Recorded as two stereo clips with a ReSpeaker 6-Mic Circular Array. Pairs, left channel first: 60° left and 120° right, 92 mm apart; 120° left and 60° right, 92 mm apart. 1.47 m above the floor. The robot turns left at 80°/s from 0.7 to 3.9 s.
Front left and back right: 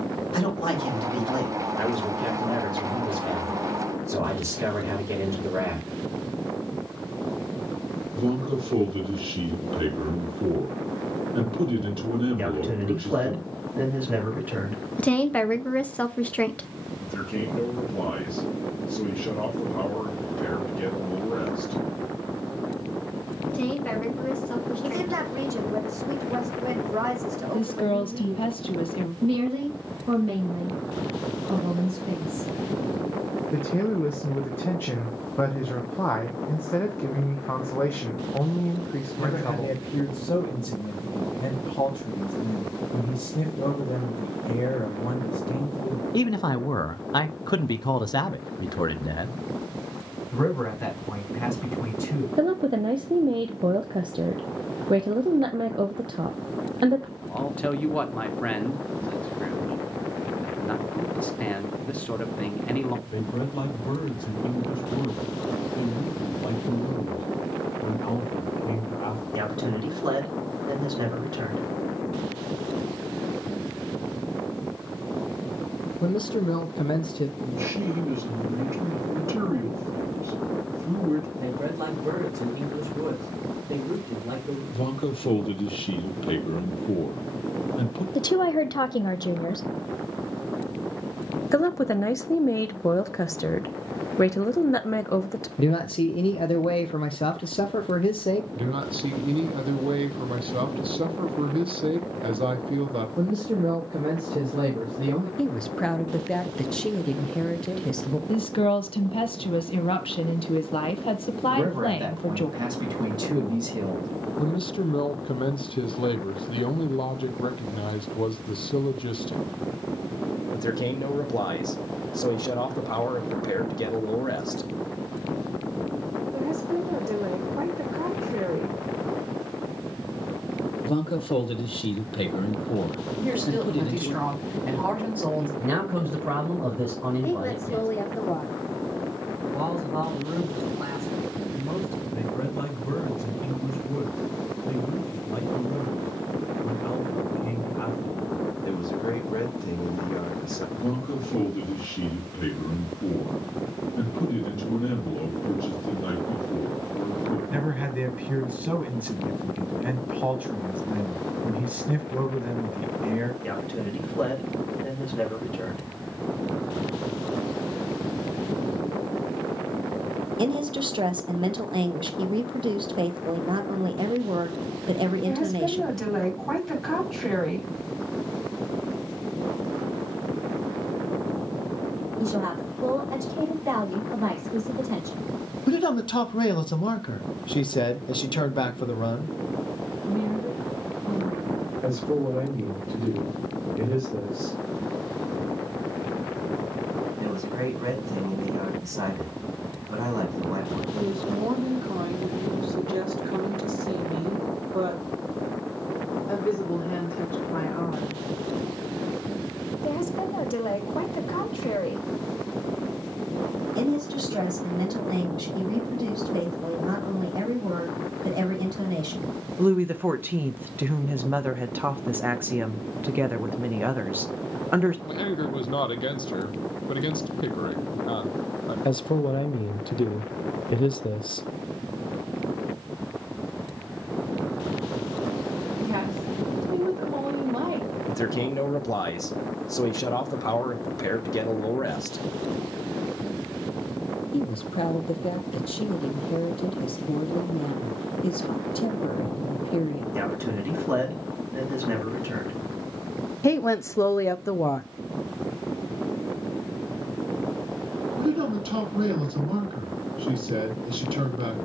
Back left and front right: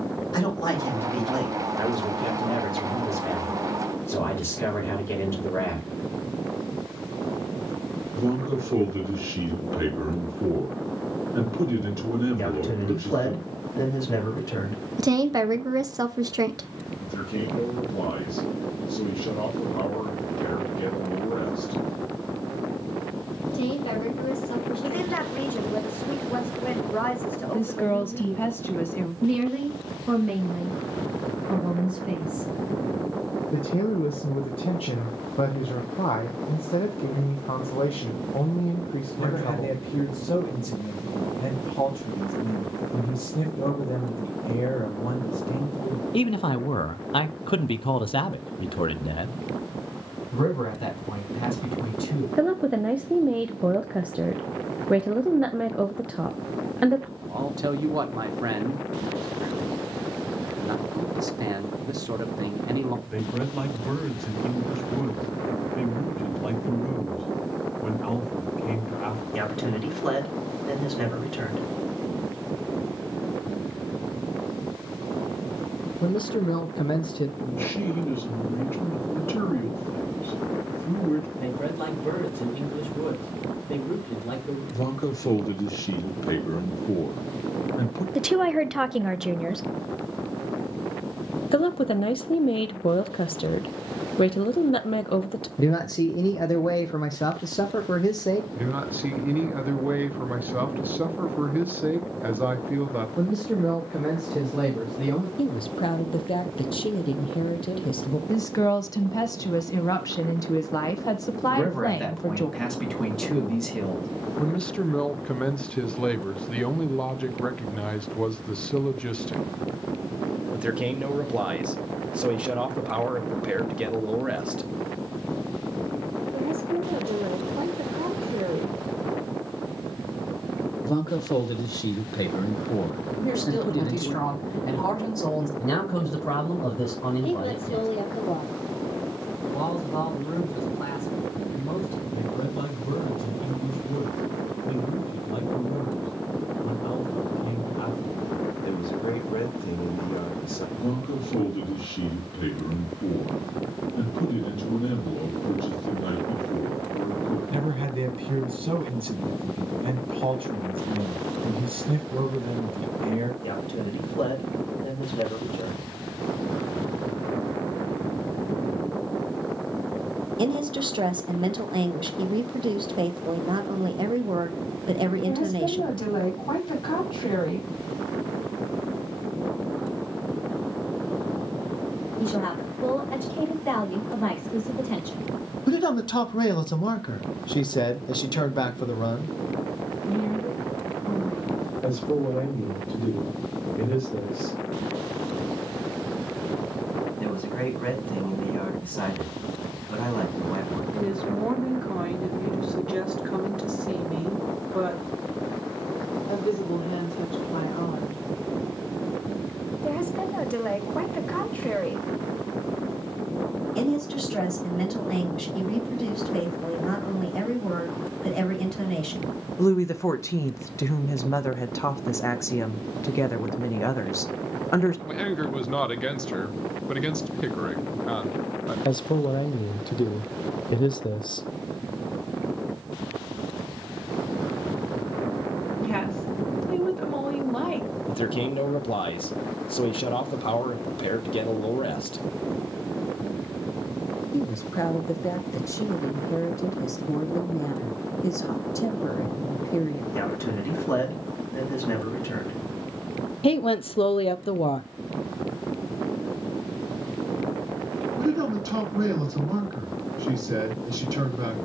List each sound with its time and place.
0.3 s a man speaking: 80° left, 3 m; by 1.7 s 5° left, 3 m
1.8 s a man speaking: 5° right, 5.5 m; by 5.9 s 175° right, 5.5 m
8.2 s a man speaking: 115° right, 3 m
12.4 s a man speaking: 170° left, 3.5 m
15.0 s a woman speaking: 15° right, 0.7 m
17.0 s a man speaking: 135° left, 2.5 m
23.5 s a woman speaking: 135° left, 3.5 m
24.8 s a woman speaking: 170° right, 1.9 m
27.5 s a woman speaking: 55° left, 1.5 m
29.2 s a woman speaking: 140° right, 2 m
33.5 s a man speaking: 125° left, 1.0 m
39.2 s a man speaking: 95° left, 1.5 m
46.1 s a man speaking: 100° left, 0.5 m
50.3 s a man speaking: 120° left, 5 m
52.4 s a woman speaking: 135° right, 0.6 m
57.2 s a man speaking: 15° right, 1.1 m
63.1 s a man speaking: 35° left, 2 m
69.3 s a man speaking: 150° right, 4 m
76.0 s a man speaking: 90° left, 0.7 m
77.4 s a man speaking: 175° right, 2.5 m
81.4 s a man speaking: 175° right, 5.5 m
84.7 s a man speaking: 70° left, 1.4 m
88.2 s a woman speaking: 25° left, 0.7 m
91.5 s a woman speaking: 115° left, 0.7 m
95.6 s a man speaking: 70° left, 0.7 m
98.5 s a man speaking: 130° right, 1.1 m
103.2 s a man speaking: 145° right, 1.9 m
105.4 s a woman speaking: 140° left, 0.7 m
108.3 s a woman speaking: 70° left, 1.3 m
111.5 s a man speaking: 155° right, 2 m
114.4 s a man speaking: 40° left, 0.7 m
120.5 s a man speaking: 15° left, 1.0 m
126.3 s a woman speaking: 75° right, 1.4 m
130.8 s a man speaking: 70° left, 1.3 m
133.2 s a woman speaking: 170° left, 5 m
135.6 s a man speaking: 175° left, 5.5 m
137.2 s a woman speaking: 120° left, 1.3 m
139.4 s a man speaking: straight behind, 4 m
142.1 s a man speaking: 120° left, 4 m
148.6 s a man speaking: 100° left, 1.4 m
150.8 s a man speaking: 115° left, 2.5 m
157.5 s a man speaking: 50° right, 1.3 m
163.4 s a man speaking: 135° left, 3 m
170.4 s a woman speaking: 95° right, 1.0 m
175.2 s a woman speaking: 145° left, 5 m
182.2 s a woman speaking: 175° right, 4.5 m
185.7 s a man speaking: 85° left, 1.0 m
190.1 s a woman speaking: 170° right, 4.5 m
191.8 s a man speaking: 170° right, 3 m
197.2 s a man speaking: 170° right, 5.5 m
200.9 s a woman speaking: 140° right, 3 m
206.3 s a woman speaking: 125° left, 4 m
209.8 s a woman speaking: 45° left, 2 m
213.8 s a woman speaking: 160° right, 5 m
219.6 s a woman speaking: 175° left, 0.9 m
225.1 s a man speaking: 40° left, 0.9 m
228.8 s a man speaking: 85° left, 0.5 m
235.8 s a woman speaking: 160° right, 3 m
238.1 s a man speaking: 110° left, 1.1 m
244.3 s a woman speaking: 60° left, 1.3 m
250.1 s a man speaking: straight behind, 2.5 m
253.4 s a woman speaking: 120° left, 0.5 m
258.2 s a man speaking: 110° right, 4 m